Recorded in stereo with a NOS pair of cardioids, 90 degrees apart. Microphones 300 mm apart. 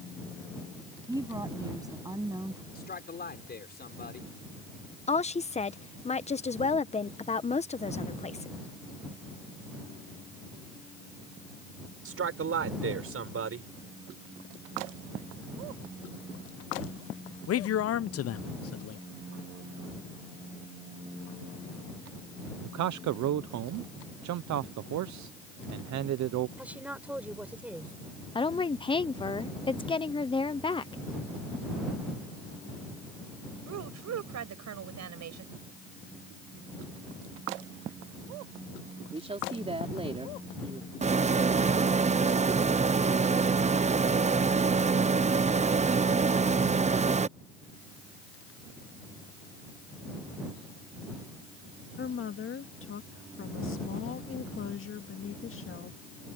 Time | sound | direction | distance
1.1 | a woman speaking | 10° right | ?
2.8 | a man speaking | 30° left | ?
5.1 | a woman speaking | 20° left | ?
12.1 | a man speaking | 50° right | ?
17.5 | a man speaking | 50° left | ?
22.6 | a man speaking | 65° right | ?
26.6 | a woman speaking | 5° right | ?
28.4 | a woman speaking | 15° left | ?
33.7 | a woman speaking | 65° right | ?
39.1 | a woman speaking | 20° right | ?
41.0 | a rattle | 25° right | ?
52.0 | a woman speaking | 45° left | ?